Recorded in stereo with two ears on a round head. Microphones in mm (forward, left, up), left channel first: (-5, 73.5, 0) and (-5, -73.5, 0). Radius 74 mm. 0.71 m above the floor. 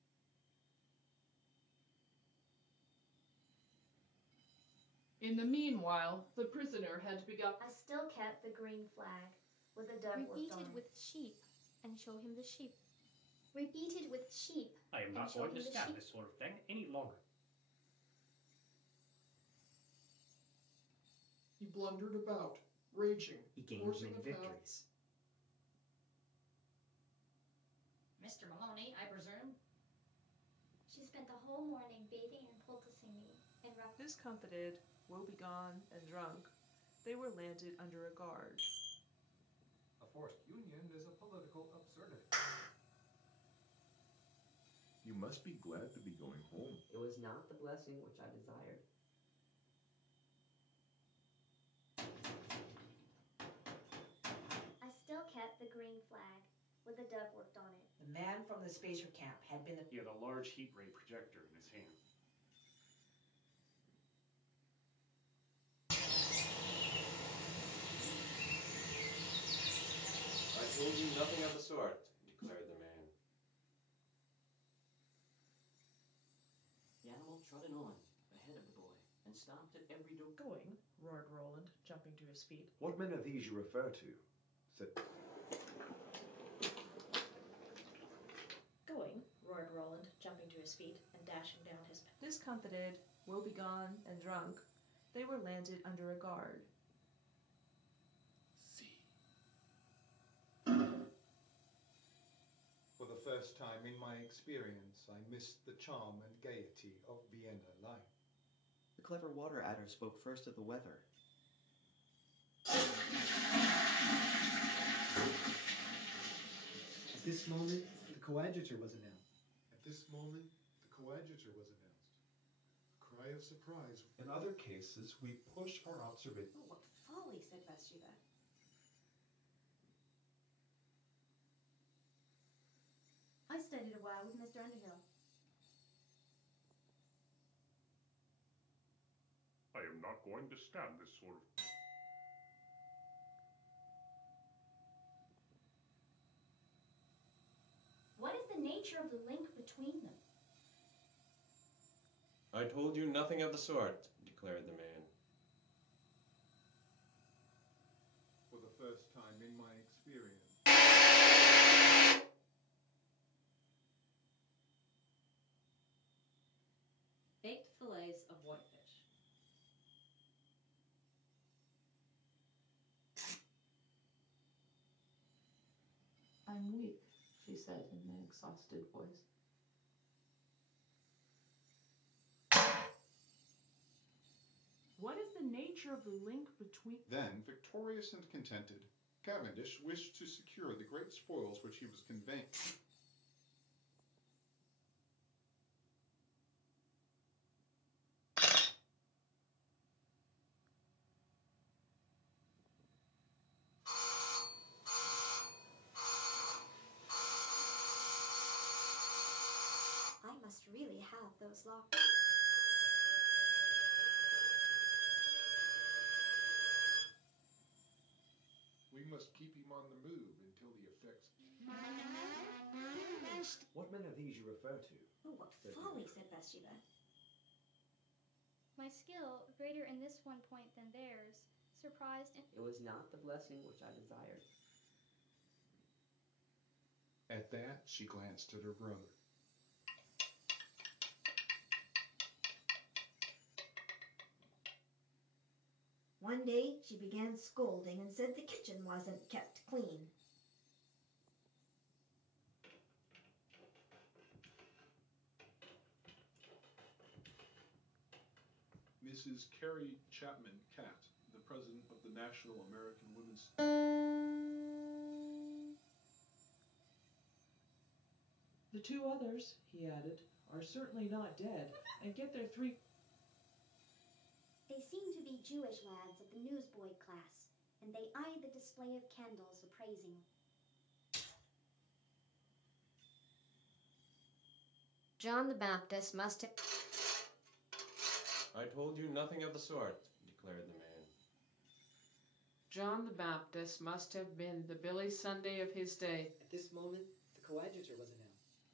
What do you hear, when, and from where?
5.2 s a woman speaking: 45° left (ahead or behind), 0.8 m; by 7.5 s 50° right (ahead or behind), 1.3 m
7.6 s a woman speaking: 20° right (ahead or behind), 1.9 m
10.1 s a woman speaking: 5° left (ahead or behind), 0.5 m
13.5 s a woman speaking: 5° left (ahead or behind), 1.3 m
14.9 s a man speaking: 35° right (ahead or behind), 0.9 m
21.6 s a woman speaking: 45° right (ahead or behind), 1.4 m
23.6 s a man speaking: 10° right (ahead or behind), 1.1 m
28.2 s a man speaking: 45° right (ahead or behind), 2.0 m
30.9 s a woman speaking: 45° right (ahead or behind), 1.5 m
34.0 s a woman speaking: 5° left (ahead or behind), 0.6 m
38.6 s a chime: 15° right (ahead or behind), 1.5 m
40.0 s a man speaking: 15° right (ahead or behind), 2 m
42.3 s a clap: 30° right (ahead or behind), 1.2 m
45.0 s a man speaking: 15° left (ahead or behind), 0.8 m
46.9 s a man speaking: 20° left (ahead or behind), 1.7 m
52.0 s a gunshot: 10° right (ahead or behind), 2 m
54.8 s a woman speaking: 5° right (ahead or behind), 1.4 m
58.0 s a woman speaking: 40° right (ahead or behind), 1.7 m
59.9 s a man speaking: centre (ahead or behind), 1.1 m
65.9 s a bird: 15° left (ahead or behind), 1.4 m
70.5 s a man speaking: 35° left (ahead or behind), 1.2 m
72.4 s a snare drum: 15° left (ahead or behind), 1.4 m
77.0 s a man speaking: 20° left (ahead or behind), 1.4 m
80.4 s a woman speaking: centre (ahead or behind), 0.9 m
82.8 s a man speaking: 10° right (ahead or behind), 0.9 m
85.0 s footsteps: 20° left (ahead or behind), 0.9 m; by 88.6 s 5° right (ahead or behind), 1.7 m
88.9 s a woman speaking: 40° left (ahead or behind), 1.0 m
92.2 s a woman speaking: 25° right (ahead or behind), 0.7 m
98.2 s whispering: 30° right (ahead or behind), 0.6 m
100.7 s hammering: 30° right (ahead or behind), 0.8 m
103.0 s a man speaking: 30° left (ahead or behind), 1.0 m
109.0 s a man speaking: 30° left (ahead or behind), 0.5 m
112.7 s a toilet flushing: 25° left (ahead or behind), 1.7 m
117.1 s a man speaking: 15° right (ahead or behind), 1.3 m
119.7 s a man speaking: 25° right (ahead or behind), 1.6 m
124.2 s a man speaking: 35° right (ahead or behind), 1.3 m
126.5 s a woman speaking: 20° left (ahead or behind), 1.4 m
133.5 s a woman speaking: 25° left (ahead or behind), 1.0 m
139.7 s a man speaking: 10° right (ahead or behind), 0.7 m
141.6 s a clink: 50° right (ahead or behind), 1.6 m
148.2 s a woman speaking: 45° right (ahead or behind), 1.8 m
152.5 s a man speaking: 40° right (ahead or behind), 0.8 m
158.5 s a man speaking: 15° right (ahead or behind), 1.2 m
160.7 s a drill: 60° left (ahead or behind), 1.1 m
167.4 s a woman speaking: 45° left (ahead or behind), 1.6 m
173.2 s tape being pulled: 20° right (ahead or behind), 0.6 m
176.5 s a woman speaking: 25° left (ahead or behind), 1.8 m
182.5 s a clap: 10° right (ahead or behind), 0.8 m
185.0 s a woman speaking: 10° right (ahead or behind), 0.8 m
187.1 s a man speaking: 35° left (ahead or behind), 0.9 m
192.5 s tape being pulled: 35° left (ahead or behind), 2.0 m
198.4 s a camera shutter: 10° left (ahead or behind), 0.6 m
203.8 s a doorbell: 25° left (ahead or behind), 1.3 m
210.2 s a woman speaking: 25° right (ahead or behind), 1.2 m
211.9 s a violin: 65° right (ahead or behind), 1.0 m
218.9 s a man speaking: 30° right (ahead or behind), 0.9 m
221.4 s a cupboard door: 55° right (ahead or behind), 0.6 m
223.7 s a man speaking: 30° right (ahead or behind), 0.7 m
225.2 s a woman speaking: 40° left (ahead or behind), 1.6 m
228.8 s a woman speaking: 40° right (ahead or behind), 0.6 m
232.5 s a man speaking: 35° right (ahead or behind), 0.9 m
237.3 s a man speaking: 25° right (ahead or behind), 0.6 m
239.9 s cutlery clinking: 35° left (ahead or behind), 0.6 m
246.2 s a woman speaking: 30° right (ahead or behind), 1.1 m
252.4 s a squeak: 5° left (ahead or behind), 1.4 m
255.4 s a squeak: 10° left (ahead or behind), 1.4 m
259.0 s a man speaking: 10° left (ahead or behind), 1.2 m
263.6 s a guitar: 5° right (ahead or behind), 1.2 m
268.7 s a woman speaking: 40° left (ahead or behind), 1.7 m
271.7 s a giggle: 45° right (ahead or behind), 1.0 m
274.7 s a woman speaking: 5° left (ahead or behind), 1.4 m
281.1 s a splash: 35° left (ahead or behind), 1.9 m
285.2 s a woman speaking: centre (ahead or behind), 0.6 m
286.6 s sawing: 60° right (ahead or behind), 1.0 m
288.5 s a man speaking: 25° right (ahead or behind), 0.7 m
292.7 s a woman speaking: 5° left (ahead or behind), 0.8 m
296.4 s a man speaking: 45° right (ahead or behind), 1.3 m